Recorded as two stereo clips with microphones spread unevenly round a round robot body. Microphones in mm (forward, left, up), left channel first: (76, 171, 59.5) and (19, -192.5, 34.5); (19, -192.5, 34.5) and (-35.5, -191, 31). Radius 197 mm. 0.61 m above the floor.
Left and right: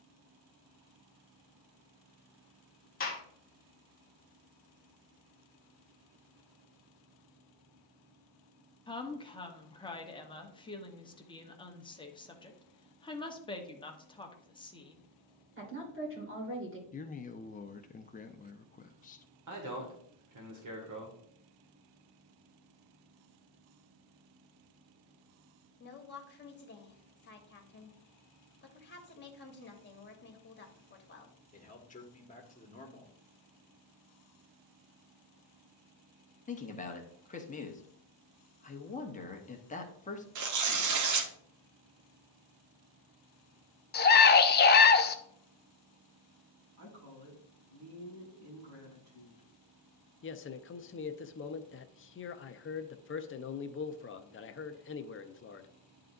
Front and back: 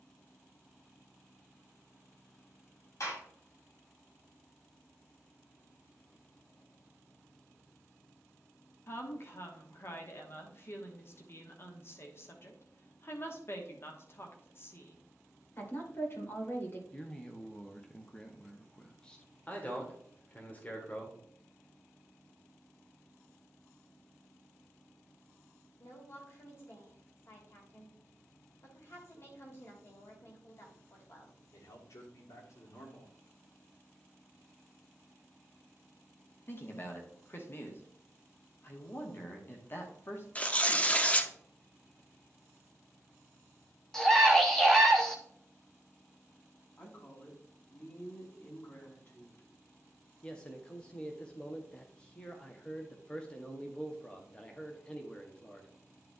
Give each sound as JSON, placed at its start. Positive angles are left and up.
{"t": 3.0, "sound": "a gunshot", "azimuth_deg": 15, "distance_m": 2.0}
{"t": 8.9, "sound": "a woman speaking", "azimuth_deg": 5, "distance_m": 1.2}
{"t": 15.6, "sound": "a woman speaking", "azimuth_deg": -45, "distance_m": 3.0}
{"t": 16.9, "sound": "a man speaking", "azimuth_deg": 40, "distance_m": 0.5}
{"t": 19.5, "sound": "a man speaking", "azimuth_deg": -65, "distance_m": 2.0}
{"t": 25.8, "sound": "a woman speaking", "azimuth_deg": 25, "distance_m": 1.7}
{"t": 31.5, "sound": "a man speaking", "azimuth_deg": 10, "distance_m": 1.6}
{"t": 36.5, "sound": "a man speaking", "azimuth_deg": 15, "distance_m": 1.1}
{"t": 40.4, "sound": "tearing paper", "azimuth_deg": -70, "distance_m": 1.1}
{"t": 43.9, "sound": "a scream", "azimuth_deg": 70, "distance_m": 0.8}
{"t": 46.8, "sound": "a woman speaking", "azimuth_deg": -50, "distance_m": 4.0}
{"t": 50.2, "sound": "a man speaking", "azimuth_deg": 55, "distance_m": 0.7}